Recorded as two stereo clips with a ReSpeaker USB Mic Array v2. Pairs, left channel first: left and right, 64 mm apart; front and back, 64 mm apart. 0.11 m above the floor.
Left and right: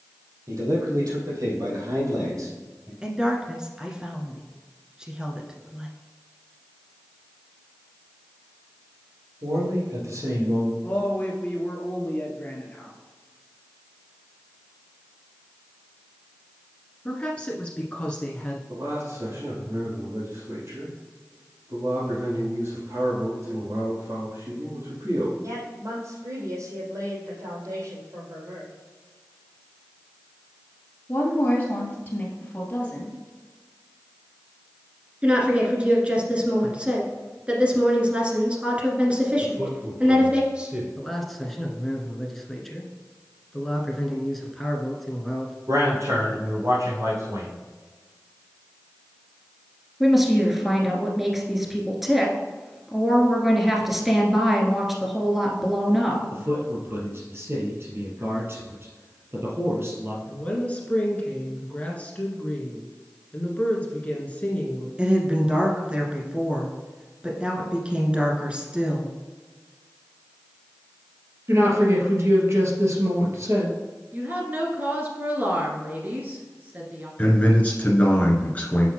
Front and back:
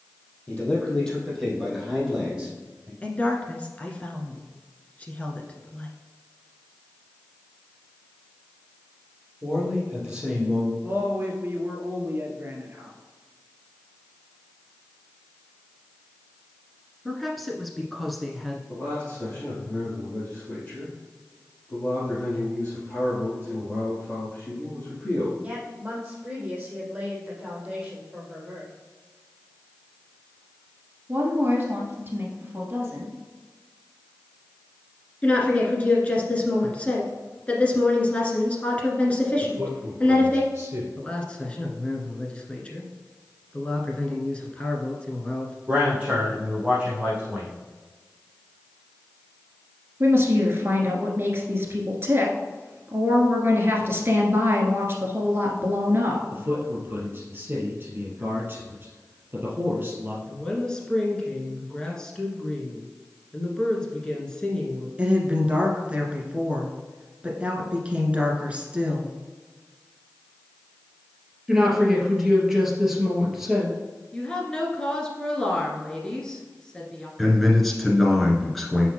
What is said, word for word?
He deliberately took the pig by the hind legs. In darkness I found thee. She held it to the light. Orly at the same moment. Oh, if we were only at Granite House. Perhaps it was because they had... The last session of the Maryland legislature, the law preventing use of power boats in wildfowl shooting was repealed. Yet, months previous, he had laid the foundation for her birth. One Morris wanted to make the full dozen. Do not forget what you have just this moment said, that this morning's lessons ought to have been sufficient, and that if they... The last session of the Maryland legislature, the law preventing the use of power boats in wild... Granite charge when we were watching life wane. We must either find out what makes these people tick, or we're going to have to stand by and watch the whole lot blown up. The foot were put into the city to be a guard to it, but the horse loved... When the spring came, the grass stood green, and the birds began singing. It had been dark there before, but now it became darker still. Do not forget what you have just this moment said. You have no cause for alarm, ladies, said the young... Ten minutes to nine, exclaimed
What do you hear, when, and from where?
0.5 s a man speaking: 65° right, 3.5 m; by 2.9 s 110° right, 4 m
3.0 s a woman speaking: 30° right, 1.3 m
9.4 s a man speaking: 105° right, 3.5 m
10.8 s a man speaking: 145° left, 1.7 m
17.1 s a woman speaking: 90° left, 1.1 m
18.7 s a man speaking: 50° right, 3.5 m
25.4 s a woman speaking: 110° right, 3 m
31.1 s a woman speaking: 150° left, 2 m
35.2 s a woman speaking: 40° right, 1.7 m
39.4 s a man speaking: 150° right, 1.9 m
41.0 s a man speaking: 10° left, 1.2 m
45.7 s a man speaking: 110° right, 3 m
50.0 s a woman speaking: 175° right, 1.4 m
56.3 s a man speaking: 130° right, 2.5 m
60.3 s a woman speaking: 60° left, 1.6 m
65.0 s a woman speaking: 140° right, 1.4 m
71.5 s a woman speaking: 95° right, 2 m
74.1 s a woman speaking: 65° right, 1.6 m
77.2 s a man speaking: 90° left, 1.2 m